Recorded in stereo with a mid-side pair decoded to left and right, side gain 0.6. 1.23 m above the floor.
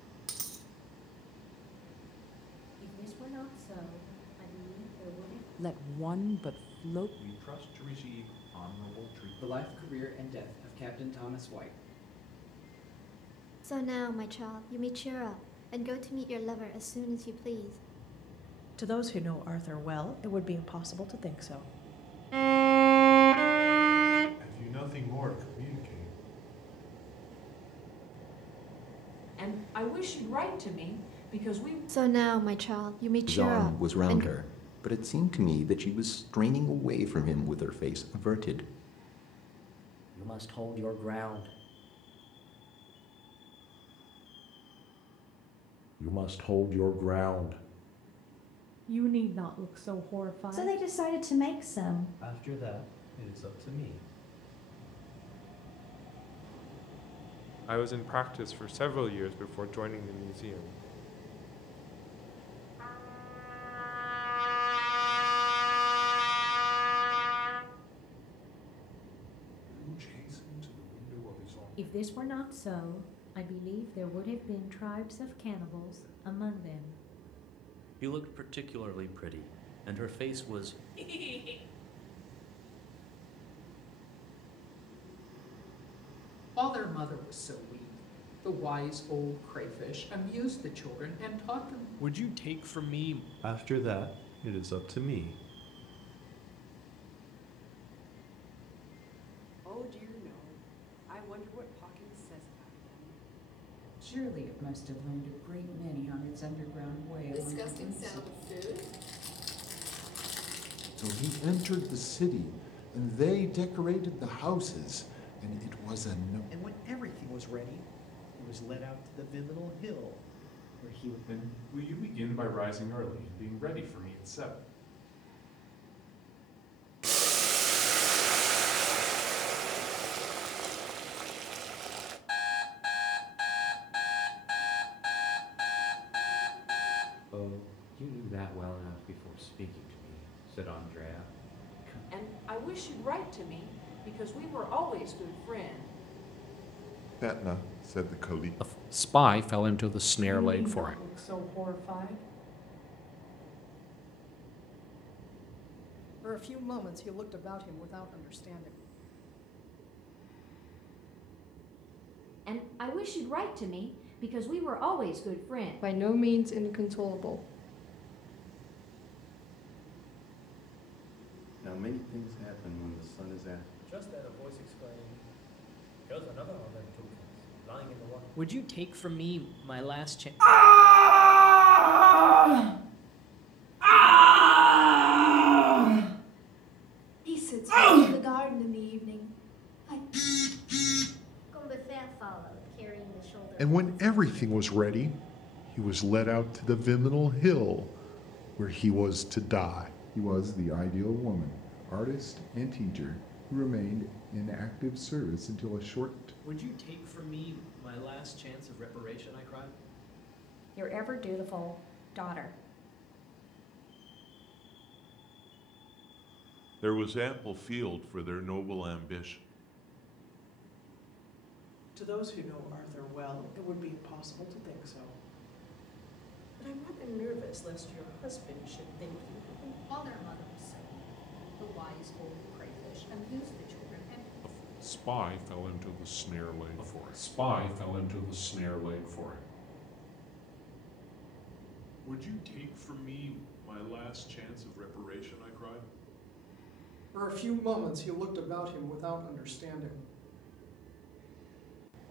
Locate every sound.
0.3 s a dropped coin: 30° right, 1.8 m
2.8 s a woman speaking: 5° left, 3 m
5.6 s a woman speaking: 15° left, 0.5 m
7.2 s a man speaking: 45° left, 1.5 m
9.4 s a man speaking: 25° left, 3 m
13.6 s a woman speaking: 15° left, 1.0 m
18.8 s a woman speaking: 30° left, 1.0 m
22.3 s a violin: 50° right, 0.6 m
24.4 s a man speaking: 10° left, 4 m
29.4 s a woman speaking: 40° left, 3.5 m
31.9 s a woman speaking: 60° right, 0.6 m
33.3 s a man speaking: 50° left, 0.8 m
40.1 s a man speaking: straight ahead, 1.6 m
46.0 s a man speaking: 55° left, 0.6 m
48.9 s a woman speaking: 45° right, 0.6 m
50.5 s a woman speaking: 50° left, 0.9 m
52.2 s a man speaking: 70° left, 3 m
57.7 s a man speaking: 45° left, 0.6 m
62.8 s a trumpet: 20° left, 3 m
69.7 s a man speaking: 15° left, 4 m
71.8 s a woman speaking: 55° left, 0.9 m
78.0 s a man speaking: 60° right, 0.8 m
81.0 s a giggle: 20° left, 3.5 m
86.6 s a woman speaking: 35° left, 3 m
92.0 s a man speaking: 65° left, 0.6 m
93.4 s a man speaking: 50° right, 0.7 m
99.7 s a woman speaking: straight ahead, 1.9 m
104.0 s a woman speaking: 5° right, 3 m
107.3 s crumpling: 45° left, 1.7 m
111.0 s a man speaking: 45° left, 1.0 m
116.5 s a man speaking: 45° left, 1.4 m
121.3 s a man speaking: 45° left, 3 m
127.0 s boiling: 45° right, 0.7 m
132.3 s an alarm clock: 25° left, 4.5 m
137.3 s a man speaking: 30° left, 1.3 m
142.1 s a woman speaking: 30° left, 3.5 m
147.2 s a man speaking: 30° left, 1.0 m
148.6 s a man speaking: 20° left, 0.6 m
150.2 s a woman speaking: 20° left, 3.5 m
156.2 s a woman speaking: 40° left, 1.1 m
162.5 s a woman speaking: 30° right, 1.0 m
165.8 s a woman speaking: 45° left, 1.0 m
171.6 s a man speaking: 30° left, 4 m
173.8 s a man speaking: 20° left, 4.5 m
178.4 s a man speaking: straight ahead, 0.8 m
180.4 s a scream: 55° right, 1.3 m
187.2 s a woman speaking: 65° left, 3 m
190.1 s a phone buzzing: 60° left, 1.7 m
191.5 s a woman speaking: 15° left, 5 m
193.6 s a man speaking: 30° left, 0.6 m
200.2 s a man speaking: 10° left, 0.8 m
206.4 s a man speaking: 40° left, 2.5 m
210.8 s a woman speaking: 40° left, 1.4 m
216.8 s a man speaking: 10° right, 0.9 m
222.0 s a woman speaking: 60° left, 3 m
226.6 s a woman speaking: 10° left, 3.5 m
229.9 s a woman speaking: 60° left, 3.5 m
234.4 s a man speaking: 60° left, 0.6 m
236.8 s a man speaking: 30° left, 2.5 m
242.1 s a man speaking: straight ahead, 2.5 m
247.1 s a woman speaking: 70° right, 2 m